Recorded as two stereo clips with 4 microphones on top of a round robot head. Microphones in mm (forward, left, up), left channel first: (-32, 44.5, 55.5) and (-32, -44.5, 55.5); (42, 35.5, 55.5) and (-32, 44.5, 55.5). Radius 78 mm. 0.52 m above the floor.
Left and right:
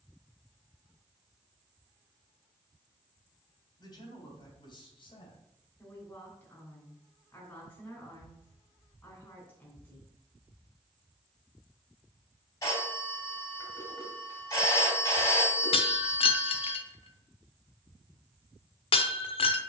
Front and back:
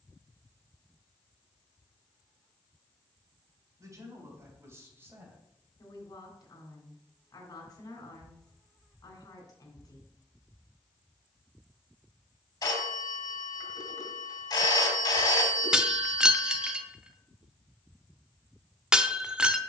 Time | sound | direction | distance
3.8 | a man speaking | 130° left | 3 m
5.8 | a woman speaking | 20° left | 3 m
12.6 | a phone ringing | 30° left | 3 m
15.7 | breaking glass | 95° left | 0.7 m